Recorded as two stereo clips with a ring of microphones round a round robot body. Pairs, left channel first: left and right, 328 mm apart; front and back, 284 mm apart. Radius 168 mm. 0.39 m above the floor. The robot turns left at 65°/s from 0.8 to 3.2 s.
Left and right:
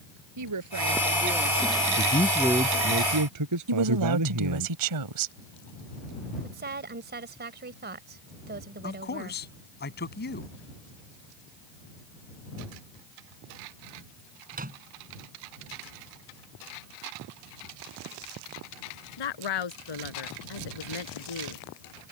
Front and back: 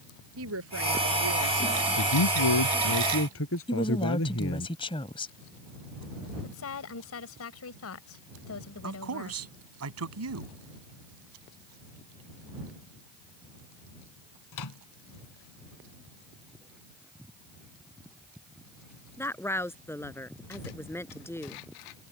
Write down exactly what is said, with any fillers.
He refrained from realizing. With these words, Arthur took his father by the hand. He was allowed to do as he chose. Sad, unsatisfactory thoughts. Those of the widow were. Of course. I took you. That roused the lover, as it was meant to do.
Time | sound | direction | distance
0.4 | a woman speaking | 130° right | ?
2.0 | a man speaking | 30° left | ?
3.7 | a woman speaking | 75° right | ?
6.4 | a woman speaking | 35° right | ?
8.8 | a man speaking | 150° left | ?
14.5 | a microwave | 25° right | ?
19.2 | a woman speaking | 80° left | ?